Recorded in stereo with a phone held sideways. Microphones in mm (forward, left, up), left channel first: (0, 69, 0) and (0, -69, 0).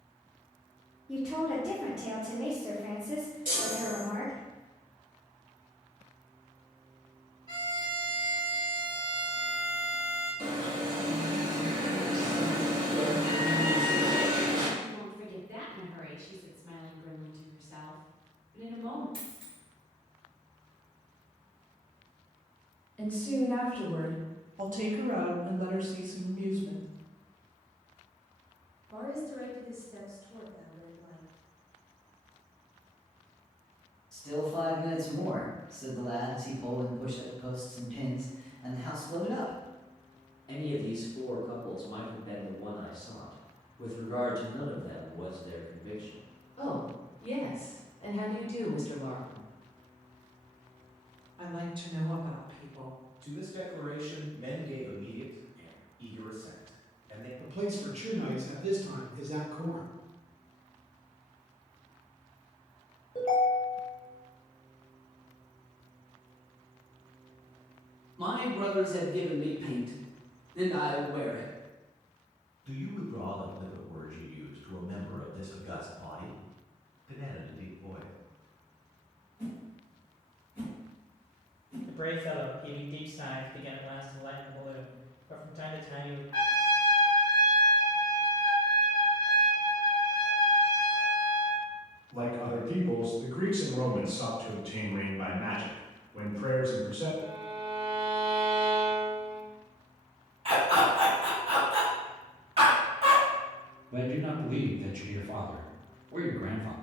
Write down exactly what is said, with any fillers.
You told a different tale to me, Sir Francis, was her remark. You won't forget that in a hurry, she said, smiling grimly to herself. But in a moment. And soon afterward, I'll take her out and let her see some amusement. Boris directed his steps toward that red light. Still five minutes more, said the lad as he pulled and pushed at the posts and pins, and the house floated up. Any of these four couples might have been the one I sought. With regard to none of them was their conviction. Oh, yes. And how do you do, Mister Markham? I like to know about people. To this declaration, men gave immediate and eager assent. And they the place for true knights at this time is that corner. My brothers have given me paint, and I wear it. Do you withdraw the little words you use to a member of this august body? Demanded the deep voice. The brave fellow, heaving deep sighs, began at last to lighten the balloon, but from time to time he would Like other peoples, the Greeks and Romans sought to obtain rain by magic, when prayers and perceptions But I do not believe that your dear father, or your grandfather,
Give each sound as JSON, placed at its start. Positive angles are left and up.
{"t": 1.1, "sound": "a woman speaking", "side_deg": -5, "distance_m": 0.5}
{"t": 3.5, "sound": "a chime", "side_deg": -85, "distance_m": 1.1}
{"t": 7.5, "sound": "a violin", "side_deg": -35, "distance_m": 1.0}
{"t": 10.4, "sound": "an alarm", "side_deg": -35, "distance_m": 0.7}
{"t": 14.8, "sound": "a woman speaking", "side_deg": -20, "distance_m": 1.4}
{"t": 19.1, "sound": "a dropped coin", "side_deg": -40, "distance_m": 1.6}
{"t": 23.0, "sound": "a woman speaking", "side_deg": 10, "distance_m": 0.6}
{"t": 24.6, "sound": "a woman speaking", "side_deg": -70, "distance_m": 0.6}
{"t": 28.9, "sound": "a woman speaking", "side_deg": -20, "distance_m": 0.8}
{"t": 34.1, "sound": "a man speaking", "side_deg": 5, "distance_m": 0.9}
{"t": 40.5, "sound": "a man speaking", "side_deg": 30, "distance_m": 0.9}
{"t": 46.6, "sound": "a woman speaking", "side_deg": 50, "distance_m": 0.7}
{"t": 51.4, "sound": "a woman speaking", "side_deg": -35, "distance_m": 0.7}
{"t": 53.2, "sound": "a man speaking", "side_deg": -45, "distance_m": 1.4}
{"t": 57.4, "sound": "a man speaking", "side_deg": -55, "distance_m": 0.6}
{"t": 63.1, "sound": "a ringtone", "side_deg": 60, "distance_m": 0.7}
{"t": 68.2, "sound": "a man speaking", "side_deg": -40, "distance_m": 1.3}
{"t": 72.7, "sound": "a man speaking", "side_deg": -55, "distance_m": 1.6}
{"t": 79.4, "sound": "a whoosh", "side_deg": -70, "distance_m": 1.7}
{"t": 81.9, "sound": "a man speaking", "side_deg": 50, "distance_m": 0.7}
{"t": 86.3, "sound": "a trumpet", "side_deg": -25, "distance_m": 1.5}
{"t": 92.1, "sound": "a man speaking", "side_deg": -40, "distance_m": 1.3}
{"t": 97.2, "sound": "a violin", "side_deg": -30, "distance_m": 0.6}
{"t": 100.5, "sound": "a dog barking", "side_deg": -40, "distance_m": 0.6}
{"t": 103.9, "sound": "a man speaking", "side_deg": -70, "distance_m": 0.7}